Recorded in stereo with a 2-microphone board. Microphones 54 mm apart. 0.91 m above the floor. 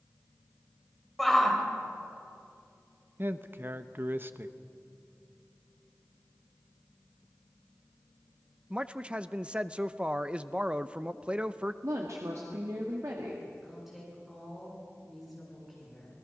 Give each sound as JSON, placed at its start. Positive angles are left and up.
{"t": 1.2, "sound": "a shout", "side_deg": 0, "distance_m": 4.0}
{"t": 3.2, "sound": "a man speaking", "side_deg": -40, "distance_m": 0.9}
{"t": 8.7, "sound": "a man speaking", "side_deg": -20, "distance_m": 0.6}
{"t": 11.8, "sound": "a woman speaking", "side_deg": -70, "distance_m": 2.0}
{"t": 13.6, "sound": "a woman speaking", "side_deg": -5, "distance_m": 10.0}